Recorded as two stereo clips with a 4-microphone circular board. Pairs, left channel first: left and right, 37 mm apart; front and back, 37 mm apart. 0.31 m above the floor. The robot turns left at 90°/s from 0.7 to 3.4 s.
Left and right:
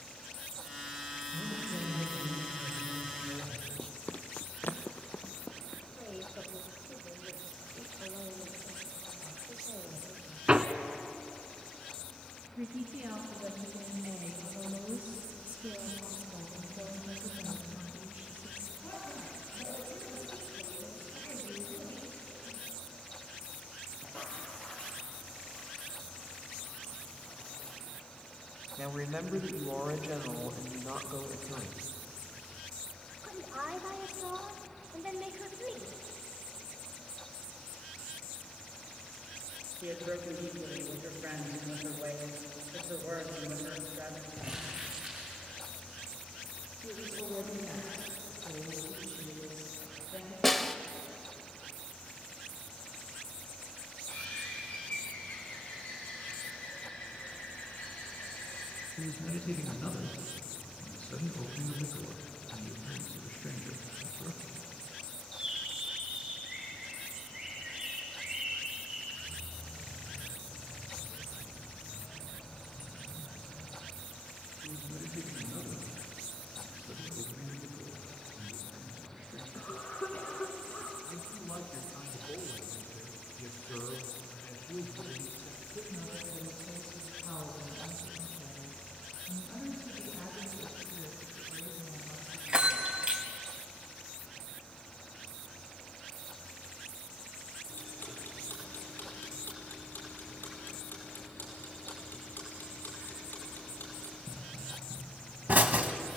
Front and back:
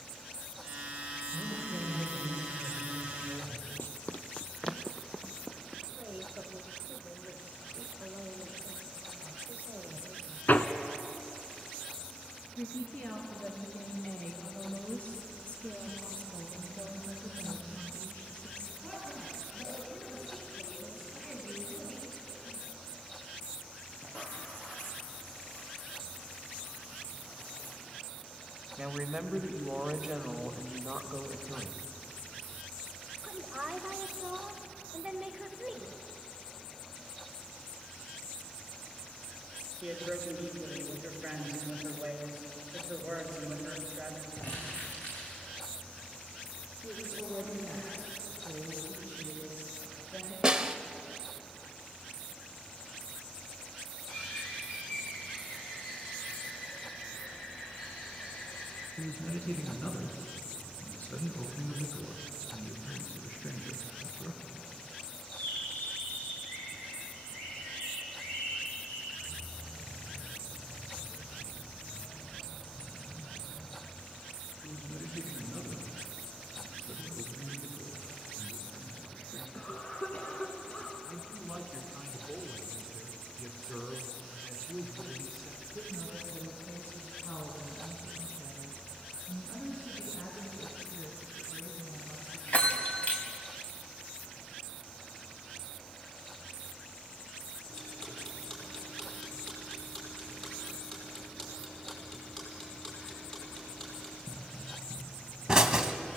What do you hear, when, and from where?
1.3 s a man speaking: 95° right, 5 m; by 3.7 s 80° left, 5 m
3.8 s running footsteps: 20° left, 0.6 m; by 5.9 s 90° left, 1.7 m
6.0 s a woman speaking: 175° right, 1.3 m
10.5 s hammering: 30° right, 1.0 m
12.6 s a woman speaking: 55° right, 4 m
18.8 s a woman speaking: 80° left, 7 m
24.0 s writing: 20° left, 5 m
28.8 s a woman speaking: 140° right, 1.4 m
33.2 s a woman speaking: 105° right, 1.2 m
39.8 s a man speaking: 90° right, 4 m
44.4 s crumpling: 35° right, 9 m
46.8 s a woman speaking: 20° left, 5 m
50.4 s a snare drum: 175° left, 1.1 m
54.1 s a bird: 40° left, 5.5 m
59.0 s a man speaking: 40° left, 3.5 m
65.3 s a bird: 30° right, 7.5 m
69.1 s keys jangling: 55° right, 3.5 m
74.6 s a man speaking: 65° right, 5 m
79.5 s a cough: 55° left, 3.5 m
81.1 s a man speaking: 85° left, 3 m
85.7 s a woman speaking: 20° left, 3 m
92.5 s a bell: 35° right, 2 m
97.7 s ticking: 70° left, 5.5 m
104.3 s a pop: 110° right, 1.4 m